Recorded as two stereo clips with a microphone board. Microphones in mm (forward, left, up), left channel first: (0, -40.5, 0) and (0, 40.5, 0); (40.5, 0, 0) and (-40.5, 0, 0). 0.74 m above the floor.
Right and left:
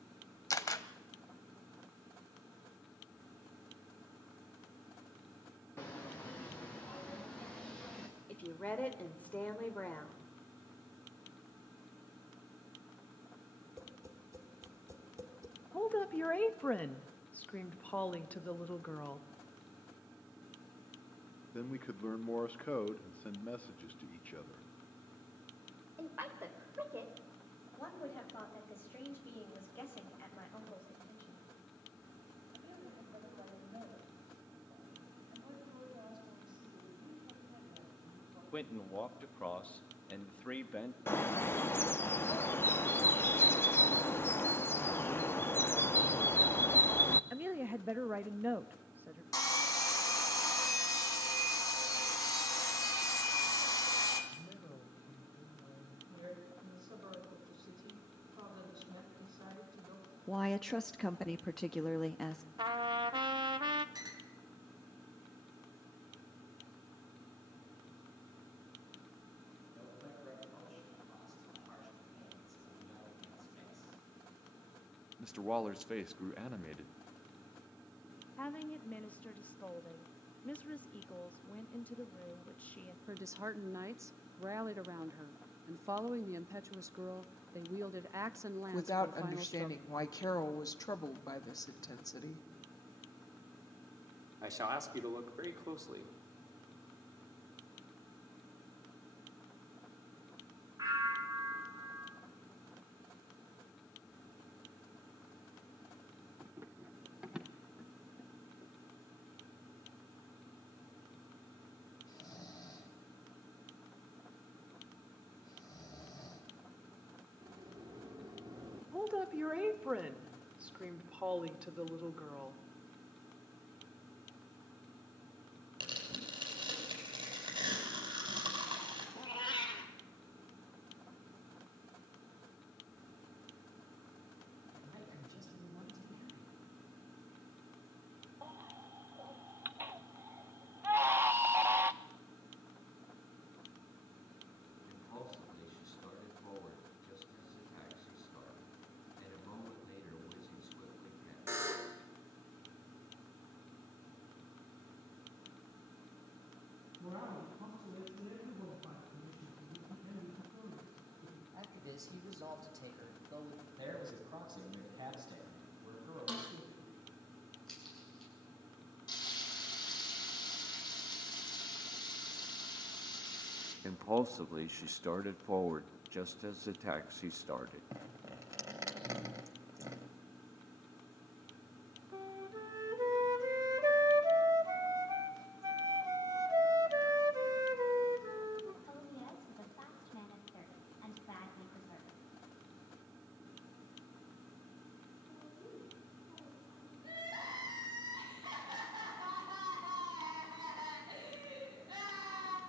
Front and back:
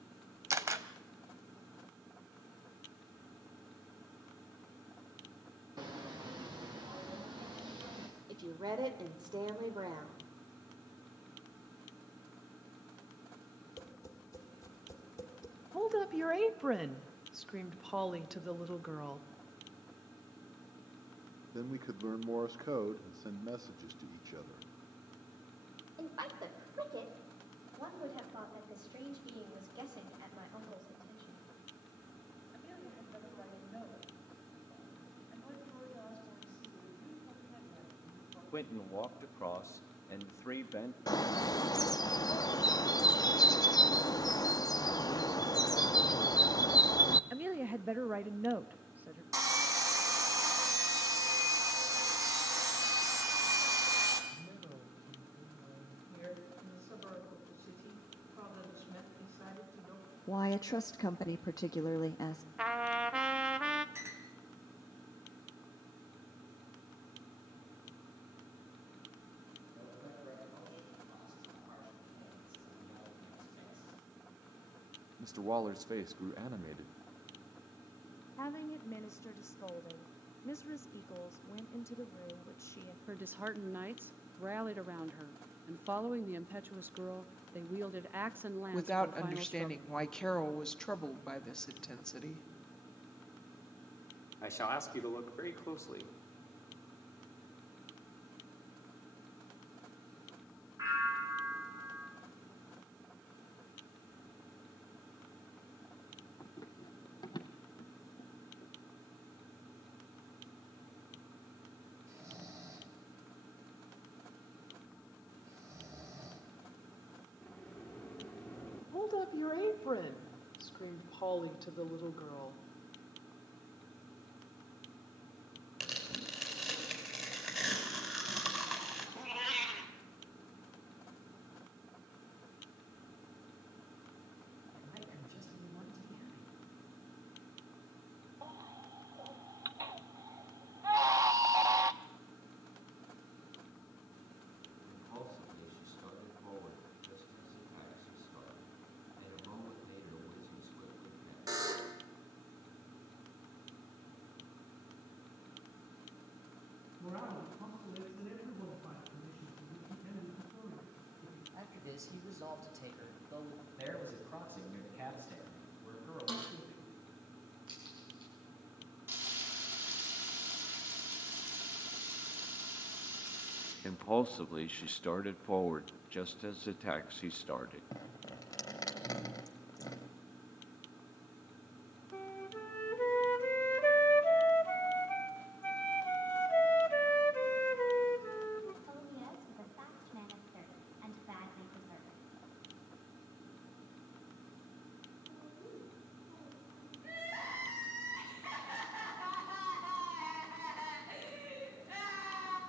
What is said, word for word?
If you read it in Stanley Brown. Hold up your apron, screamed Polly to the little girl. Then we could learn Morse code and send messages to each other. Invite the cricket? One would have thought that this strange being was guessing at my uncle's intention. I really would have never let him know it. Quentin walked across, and the three bent. Amelia had better write a note, said her. Here in the suburb of the city, Father De Smet decided to go. Why a trust company particularly asked. Mister Waller's face grew animated. Having administered a scolding, Mistress Eagles went into the room which she and her disheartened knights rallied around her, and following the impetuous girl, they wielded axe and lance without understanding struggle. Why Carol was troubled by this intensity. I shall ask you to look very closely. Hold up your apron, screamed Polly to the little girl. It might come just when you want it to be happy. Impulsively, she started forward, just as the taxi started, and a moment later, whizzing swiftly past. Morality postulates that everyone finds permission to repeat Henry's stories. After this, he resolved to take her, though with... There was his crossing near the cab stand, where a girl was sleeping. Impulsively, she started forward, just as the taxi started. Tholomyès was a fast man of thirty, and badly preserved. Who are you? Oh, I'm...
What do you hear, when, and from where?
0.5 s a camera shutter: 135° right, 1.0 m
5.8 s footsteps: 150° right, 4.5 m; by 8.1 s 170° right, 5.5 m
8.3 s a woman speaking: 160° right, 2.5 m
13.8 s tapping: 45° left, 2.5 m
15.7 s a woman speaking: 110° right, 1.0 m
21.5 s a man speaking: 160° right, 0.9 m
26.0 s a woman speaking: 150° left, 3.5 m
27.8 s a woman speaking: 150° right, 5 m
32.5 s a woman speaking: 95° left, 4.5 m
38.5 s a man speaking: 25° right, 1.2 m
41.1 s a bird: 30° right, 0.5 m
47.3 s a woman speaking: 135° left, 0.6 m
49.3 s sawing: 135° right, 3 m
54.3 s a man speaking: 140° right, 3 m
56.1 s a woman speaking: 125° left, 6 m
60.3 s a woman speaking: 5° right, 0.6 m
62.6 s a trumpet: 100° left, 1.0 m
64.0 s a clink: 125° left, 2.5 m
69.7 s a man speaking: straight behind, 9 m
75.2 s a man speaking: 170° left, 0.8 m
78.4 s a woman speaking: 30° right, 1.0 m
83.1 s a woman speaking: 125° left, 0.7 m
88.7 s a woman speaking: 80° right, 1.2 m
94.4 s a man speaking: 50° left, 2 m
100.8 s a bell: 135° left, 6.5 m
106.4 s running footsteps: 45° left, 1.5 m; by 108.7 s 15° right, 2.5 m
112.1 s snoring: 130° right, 3 m
117.4 s a sliding door: 75° left, 2 m
118.9 s a woman speaking: 15° left, 1.8 m
125.8 s tearing paper: 95° left, 5.5 m
129.2 s a cat meowing: 95° right, 2.5 m
134.7 s a man speaking: 130° left, 5.5 m
138.4 s a baby crying: 145° left, 0.7 m
144.9 s a man speaking: 135° right, 6.5 m
151.5 s a buzzer: 145° left, 2.5 m
157.0 s a man speaking: 120° left, 7.5 m
161.5 s a man speaking: 130° left, 3.5 m
163.8 s a man speaking: 115° left, 5 m
166.3 s a snare drum: 165° left, 6.5 m
167.7 s a crack: 175° right, 9.5 m
169.1 s frying: 120° right, 3.5 m
173.8 s a man speaking: 65° left, 0.7 m
177.9 s dripping: 40° left, 1.7 m
182.1 s a flute: 65° left, 1.8 m
188.8 s a woman speaking: 140° right, 4.5 m
195.3 s a woman speaking: 170° left, 7 m
197.0 s crying: 120° left, 7.5 m